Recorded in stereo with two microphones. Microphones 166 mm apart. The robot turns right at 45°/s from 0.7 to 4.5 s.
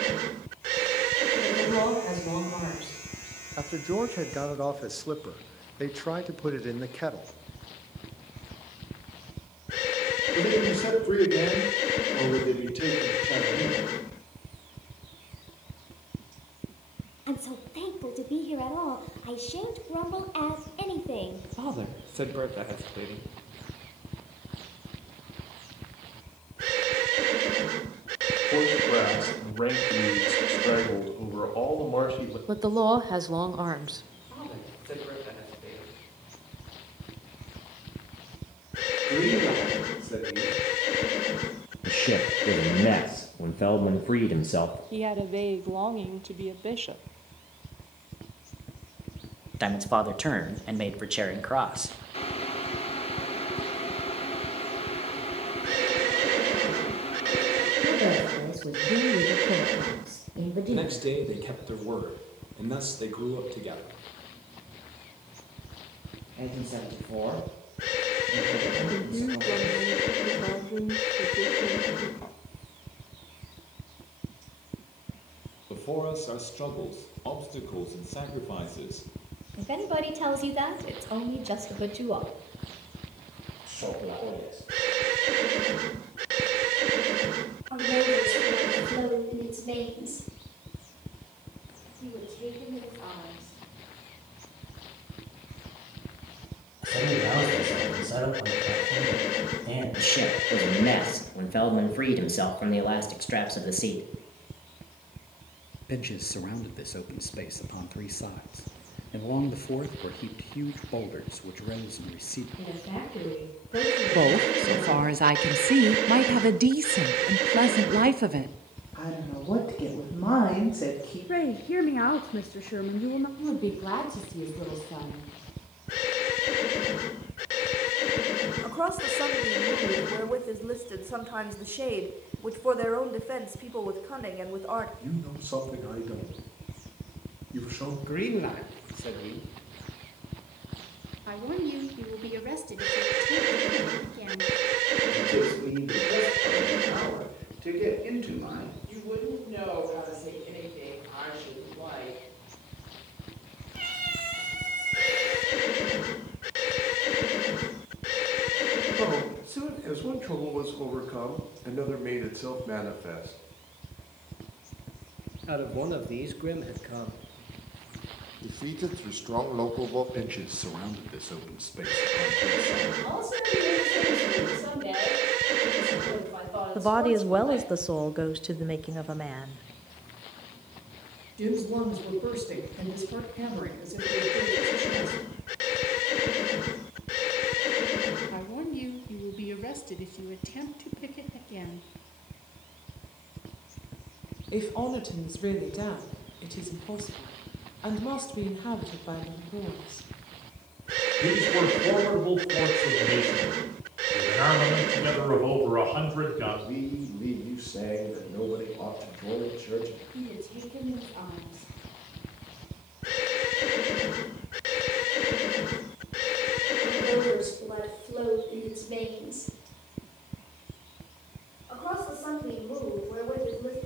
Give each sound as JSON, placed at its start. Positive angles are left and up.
{"t": 1.4, "sound": "a woman speaking", "azimuth_deg": 80, "distance_m": 7.0}
{"t": 3.6, "sound": "a man speaking", "azimuth_deg": -40, "distance_m": 0.7}
{"t": 10.3, "sound": "a man speaking", "side_deg": 35, "distance_m": 3.5}
{"t": 17.3, "sound": "a woman speaking", "side_deg": 40, "distance_m": 1.2}
{"t": 21.6, "sound": "a woman speaking", "side_deg": -35, "distance_m": 1.0}
{"t": 28.5, "sound": "a man speaking", "side_deg": 35, "distance_m": 2.0}
{"t": 32.5, "sound": "a woman speaking", "side_deg": -25, "distance_m": 0.7}
{"t": 34.3, "sound": "a woman speaking", "side_deg": 10, "distance_m": 6.0}
{"t": 39.1, "sound": "a man speaking", "side_deg": 15, "distance_m": 3.5}
{"t": 41.9, "sound": "a man speaking", "side_deg": 55, "distance_m": 0.8}
{"t": 44.9, "sound": "a woman speaking", "side_deg": -40, "distance_m": 0.5}
{"t": 49.6, "sound": "a man speaking", "side_deg": -5, "distance_m": 1.1}
{"t": 52.1, "sound": "boiling", "side_deg": 40, "distance_m": 1.0}
{"t": 57.8, "sound": "a woman speaking", "side_deg": -75, "distance_m": 1.4}
{"t": 60.7, "sound": "a man speaking", "side_deg": -35, "distance_m": 2.0}
{"t": 66.4, "sound": "a man speaking", "side_deg": -65, "distance_m": 1.8}
{"t": 68.9, "sound": "a woman speaking", "side_deg": 25, "distance_m": 0.8}
{"t": 75.7, "sound": "a man speaking", "side_deg": 40, "distance_m": 1.8}
{"t": 79.6, "sound": "a woman speaking", "side_deg": -40, "distance_m": 1.6}
{"t": 83.7, "sound": "a man speaking", "side_deg": -50, "distance_m": 2.0}
{"t": 87.7, "sound": "a woman speaking", "side_deg": -35, "distance_m": 8.5}
{"t": 92.0, "sound": "a woman speaking", "side_deg": 5, "distance_m": 5.0}
{"t": 96.8, "sound": "a man speaking", "side_deg": -30, "distance_m": 7.0}
{"t": 100.0, "sound": "a man speaking", "side_deg": 70, "distance_m": 1.9}
{"t": 105.9, "sound": "a man speaking", "side_deg": 70, "distance_m": 1.0}
{"t": 112.6, "sound": "a woman speaking", "side_deg": 40, "distance_m": 2.5}
{"t": 114.1, "sound": "a woman speaking", "side_deg": -65, "distance_m": 0.6}
{"t": 119.0, "sound": "a woman speaking", "side_deg": 25, "distance_m": 2.5}
{"t": 121.3, "sound": "a woman speaking", "side_deg": 70, "distance_m": 0.5}
{"t": 123.4, "sound": "a woman speaking", "side_deg": 25, "distance_m": 1.8}
{"t": 128.6, "sound": "a woman speaking", "side_deg": -15, "distance_m": 1.4}
{"t": 135.0, "sound": "a man speaking", "side_deg": -10, "distance_m": 3.0}
{"t": 138.1, "sound": "a man speaking", "side_deg": 60, "distance_m": 1.8}
{"t": 141.3, "sound": "a woman speaking", "side_deg": -80, "distance_m": 1.5}
{"t": 145.1, "sound": "a man speaking", "side_deg": -65, "distance_m": 4.0}
{"t": 148.9, "sound": "a woman speaking", "side_deg": -45, "distance_m": 4.5}
{"t": 153.8, "sound": "a cat meowing", "side_deg": -60, "distance_m": 3.0}
{"t": 159.0, "sound": "a man speaking", "side_deg": -15, "distance_m": 3.0}
{"t": 165.5, "sound": "a man speaking", "side_deg": -70, "distance_m": 1.2}
{"t": 168.4, "sound": "a man speaking", "side_deg": -25, "distance_m": 1.4}
{"t": 170.1, "sound": "a man speaking", "side_deg": -5, "distance_m": 1.4}
{"t": 173.0, "sound": "a woman speaking", "side_deg": -40, "distance_m": 8.0}
{"t": 176.8, "sound": "a woman speaking", "side_deg": -5, "distance_m": 0.6}
{"t": 181.4, "sound": "a woman speaking", "side_deg": -80, "distance_m": 3.0}
{"t": 188.3, "sound": "a woman speaking", "side_deg": 60, "distance_m": 1.0}
{"t": 194.5, "sound": "a woman speaking", "side_deg": 30, "distance_m": 1.8}
{"t": 201.2, "sound": "a man speaking", "side_deg": -15, "distance_m": 4.5}
{"t": 206.6, "sound": "a man speaking", "side_deg": 20, "distance_m": 2.5}
{"t": 210.1, "sound": "a woman speaking", "side_deg": -55, "distance_m": 3.0}
{"t": 216.8, "sound": "a woman speaking", "side_deg": -30, "distance_m": 8.5}
{"t": 221.7, "sound": "a woman speaking", "side_deg": 30, "distance_m": 4.5}